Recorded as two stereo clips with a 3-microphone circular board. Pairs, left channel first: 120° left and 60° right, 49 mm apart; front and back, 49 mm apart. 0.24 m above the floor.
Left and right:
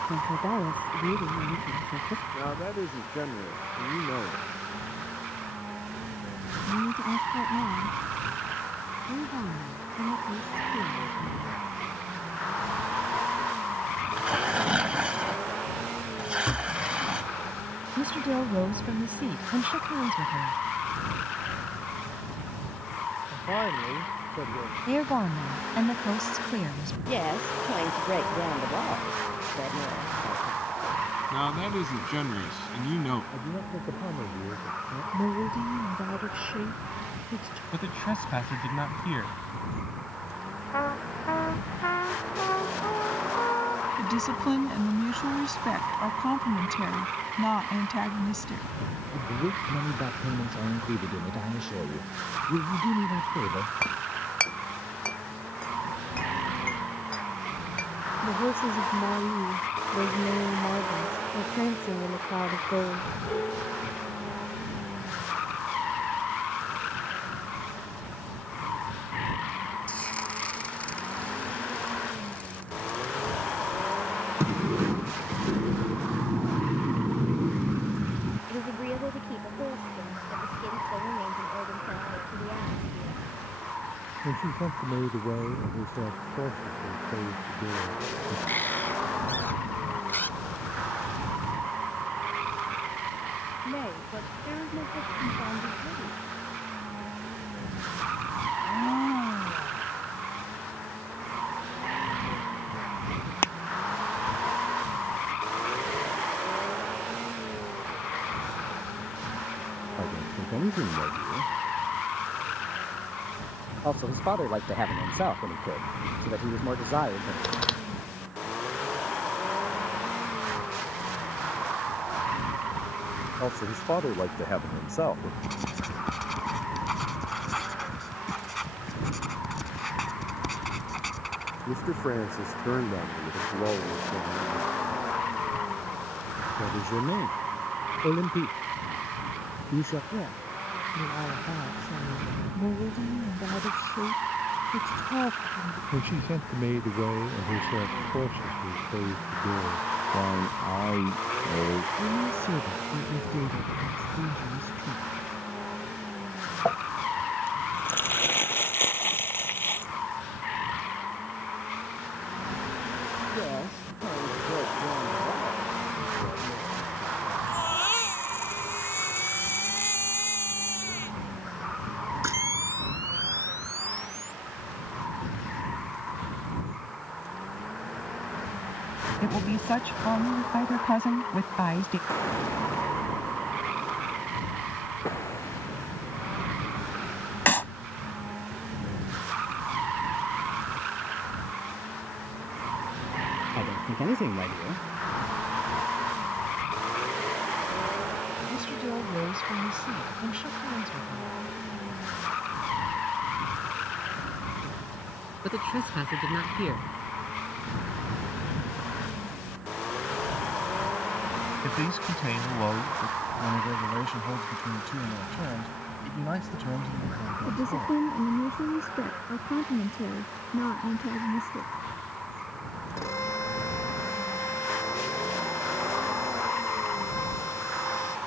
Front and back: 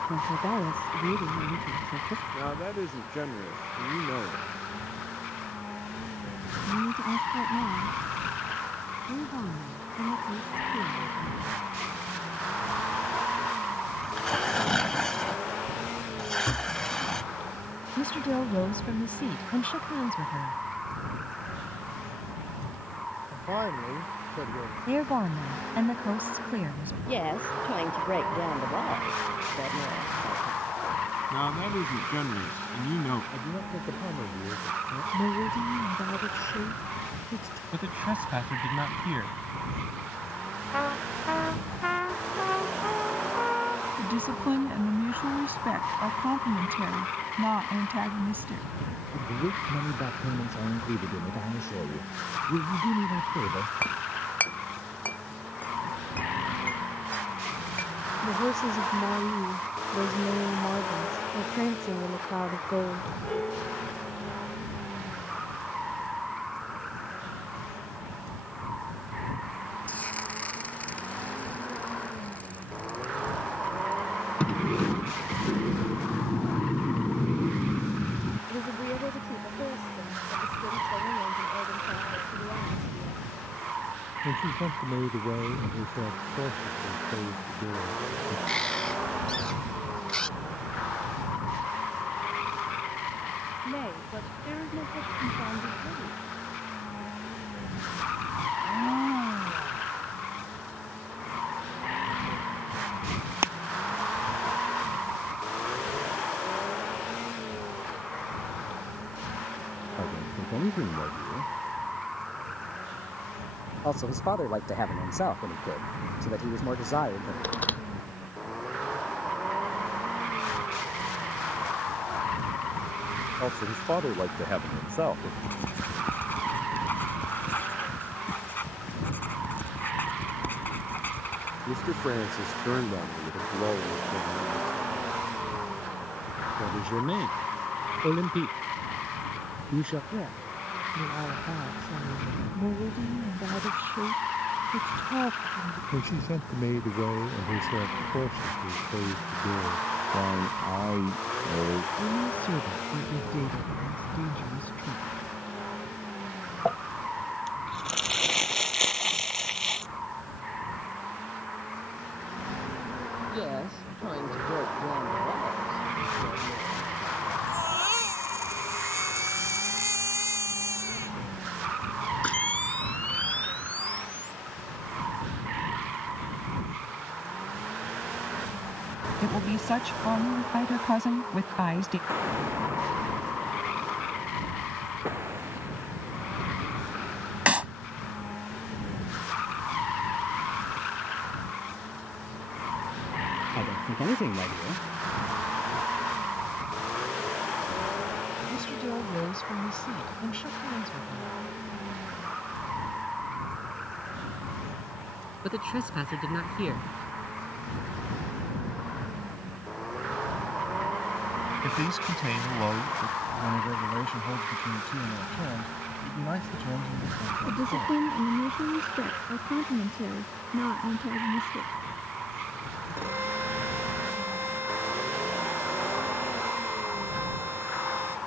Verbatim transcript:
Mister Dallas reading into Now that isn't generous, and you know it. You need to answer it now. Move on from the case here. Mister Dill rose from his seat and shook hands with her. Finally, said William. They are gone now, and the coast's clear, Mister Yes, trying to break down the walls, said Norris sarcastically. Now that isn't generous, and you know I do not take upon my view of that molding and out of shape. It's but the trespasser did not hear. The discipline and the mutual respect are complementary, not antagonistic. A great many back payments are included in it, I assure you. Will you do me that favor? The horses of Maui, those male marbles, are prancing in the cloud of gold. It is agreeable to keep a horse skin, but the skin still remains an organ sensitive to the atmosphere. When she went to know the way and herself cautiously closed the door. Nay, but there is no such confounded hurry. Ah! I don't think anything, my dear. Also, his father liked to have him himself when he could, so that he was more desired than... Also, his father liked to have him himself when... Mister Francis turned on her with a glowing frown in his eye. What is your name? Olympique. You shall... Well, you're all about some molding and out of shape. It's tough. When she sent the maid away and herself cautiously closed the door. Why, I, er... Only a servant might make David on this dangerous trip. Yes, trying to break down the walls, said Norris sarcastically. It will be such fun, replied her cousin, with eyes da- I don't think anything, my dear. Mister Dill rose from his seat and shook hands with her. But the trespasser did not hear. If these contain a low, whenever a relation holds between two or more terms, it unites the terms into a complex form. The discipline form. And the mutual respect are complementary, not antagonistic.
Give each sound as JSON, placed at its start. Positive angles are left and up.
{"t": 0.1, "sound": "a woman speaking", "azimuth_deg": 65}
{"t": 2.3, "sound": "a man speaking", "azimuth_deg": 75}
{"t": 6.7, "sound": "a woman speaking", "azimuth_deg": 60}
{"t": 9.1, "sound": "a woman speaking", "azimuth_deg": -35}
{"t": 14.0, "sound": "tearing paper", "azimuth_deg": -60}
{"t": 16.5, "sound": "tapping", "azimuth_deg": 20}
{"t": 18.0, "sound": "a woman speaking", "azimuth_deg": -35}
{"t": 23.3, "sound": "a man speaking", "azimuth_deg": 155}
{"t": 24.9, "sound": "a woman speaking", "azimuth_deg": -170}
{"t": 27.1, "sound": "a woman speaking", "azimuth_deg": 55}
{"t": 31.3, "sound": "a man speaking", "azimuth_deg": 20}
{"t": 33.3, "sound": "a man speaking", "azimuth_deg": 70}
{"t": 35.1, "sound": "a woman speaking", "azimuth_deg": 5}
{"t": 37.7, "sound": "a man speaking", "azimuth_deg": 155}
{"t": 40.7, "sound": "a trumpet", "azimuth_deg": 95}
{"t": 44.0, "sound": "a woman speaking", "azimuth_deg": -160}
{"t": 49.1, "sound": "a man speaking", "azimuth_deg": 15}
{"t": 53.8, "sound": "a clink", "azimuth_deg": 50}
{"t": 58.2, "sound": "a woman speaking", "azimuth_deg": 75}
{"t": 63.2, "sound": "a piano", "azimuth_deg": 65}
{"t": 69.9, "sound": "frying", "azimuth_deg": 55}
{"t": 74.4, "sound": "a sliding door", "azimuth_deg": -65}
{"t": 78.5, "sound": "a woman speaking", "azimuth_deg": 0}
{"t": 84.2, "sound": "a man speaking", "azimuth_deg": 145}
{"t": 88.5, "sound": "a bird", "azimuth_deg": 70}
{"t": 93.7, "sound": "a woman speaking", "azimuth_deg": 65}
{"t": 98.5, "sound": "a blender", "azimuth_deg": 130}
{"t": 103.4, "sound": "crushing", "azimuth_deg": 155}
{"t": 110.0, "sound": "a man speaking", "azimuth_deg": 0}
{"t": 113.8, "sound": "a man speaking", "azimuth_deg": -5}
{"t": 117.4, "sound": "crushing", "azimuth_deg": 50}
{"t": 123.4, "sound": "a man speaking", "azimuth_deg": 130}
{"t": 125.4, "sound": "writing", "azimuth_deg": 35}
{"t": 131.7, "sound": "a man speaking", "azimuth_deg": 85}
{"t": 136.6, "sound": "a man speaking", "azimuth_deg": 110}
{"t": 140.1, "sound": "a woman speaking", "azimuth_deg": 105}
{"t": 142.6, "sound": "a woman speaking", "azimuth_deg": 130}
{"t": 145.9, "sound": "a man speaking", "azimuth_deg": -10}
{"t": 150.1, "sound": "a man speaking", "azimuth_deg": 145}
{"t": 152.0, "sound": "a woman speaking", "azimuth_deg": -55}
{"t": 156.7, "sound": "crumpling", "azimuth_deg": 75}
{"t": 163.3, "sound": "a woman speaking", "azimuth_deg": 105}
{"t": 167.5, "sound": "a baby crying", "azimuth_deg": 160}
{"t": 172.2, "sound": "a camera shutter", "azimuth_deg": -65}
{"t": 179.2, "sound": "a woman speaking", "azimuth_deg": 95}
{"t": 182.1, "sound": "an explosion", "azimuth_deg": 140}
{"t": 187.5, "sound": "a clap", "azimuth_deg": 130}
{"t": 193.6, "sound": "a man speaking", "azimuth_deg": -35}
{"t": 198.5, "sound": "a woman speaking", "azimuth_deg": -35}
{"t": 205.4, "sound": "a man speaking", "azimuth_deg": -120}
{"t": 211.6, "sound": "a man speaking", "azimuth_deg": 95}
{"t": 213.4, "sound": "a man speaking", "azimuth_deg": 20}
{"t": 217.5, "sound": "a woman speaking", "azimuth_deg": 105}
{"t": 223.0, "sound": "a violin", "azimuth_deg": 135}